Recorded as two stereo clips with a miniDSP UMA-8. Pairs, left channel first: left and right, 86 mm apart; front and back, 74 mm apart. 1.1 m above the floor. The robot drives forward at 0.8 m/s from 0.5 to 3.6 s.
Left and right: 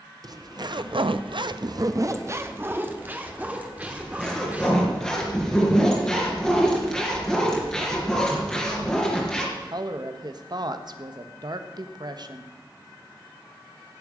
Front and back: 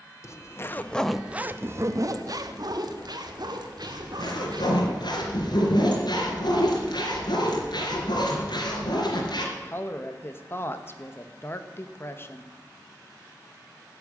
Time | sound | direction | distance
0.2 | a zipper | 50° right | 0.8 m
3.8 | a zipper | 10° left | 3.5 m
9.6 | a woman speaking | 55° right | 1.4 m